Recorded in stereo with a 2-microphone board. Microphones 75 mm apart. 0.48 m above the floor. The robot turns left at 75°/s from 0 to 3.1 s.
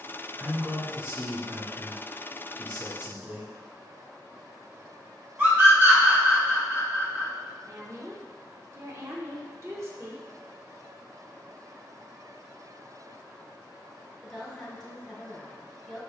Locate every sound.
0.4 s a man speaking: 175° right, 1.8 m; by 3.5 s 20° right, 1.8 m
5.4 s a scream: 20° right (ahead or behind), 0.8 m
7.7 s a woman speaking: 40° right (ahead or behind), 0.9 m
14.2 s a woman speaking: 5° left (ahead or behind), 1.3 m